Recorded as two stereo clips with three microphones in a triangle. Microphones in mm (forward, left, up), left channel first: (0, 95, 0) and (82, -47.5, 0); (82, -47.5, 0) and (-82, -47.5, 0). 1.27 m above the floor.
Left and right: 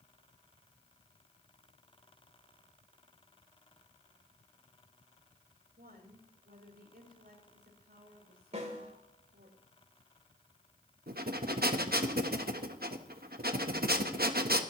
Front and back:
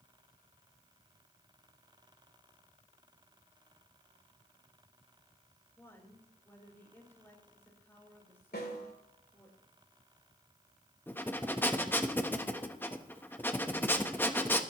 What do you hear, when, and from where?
5.8 s a woman speaking: 75° right, 7.5 m
8.5 s a snare drum: 10° right, 3.5 m
11.1 s breathing: 80° right, 1.3 m